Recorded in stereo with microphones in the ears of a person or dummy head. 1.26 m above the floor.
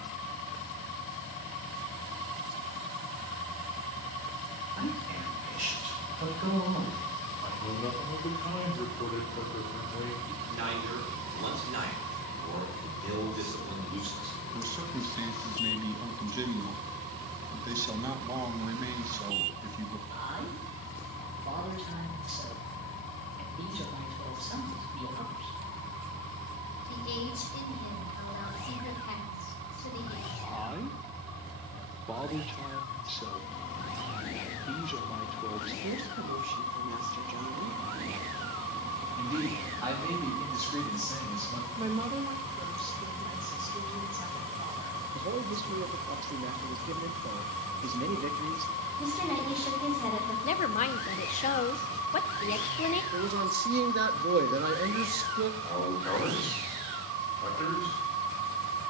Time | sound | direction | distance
4.8 | a man speaking | 45° right (ahead or behind) | 5 m
7.4 | a man speaking | 20° left (ahead or behind) | 3.5 m
10.3 | a man speaking | 75° right (ahead or behind) | 3 m
14.5 | a man speaking | 15° right (ahead or behind) | 1.1 m
20.1 | a man speaking | 45° right (ahead or behind) | 3.5 m
26.9 | a woman speaking | 85° left | 2.5 m
30.4 | a man speaking | centre (ahead or behind) | 0.7 m
35.8 | a woman speaking | 80° right | 0.8 m
39.2 | a man speaking | 25° right (ahead or behind) | 2.5 m
41.8 | a woman speaking | 30° right (ahead or behind) | 1.3 m
45.1 | a man speaking | 45° right (ahead or behind) | 0.9 m
49.0 | a woman speaking | 10° right (ahead or behind) | 1.8 m
50.4 | a woman speaking | 35° left (ahead or behind) | 0.5 m
53.1 | a man speaking | 50° right (ahead or behind) | 0.9 m
55.6 | a man speaking | 5° left (ahead or behind) | 5.5 m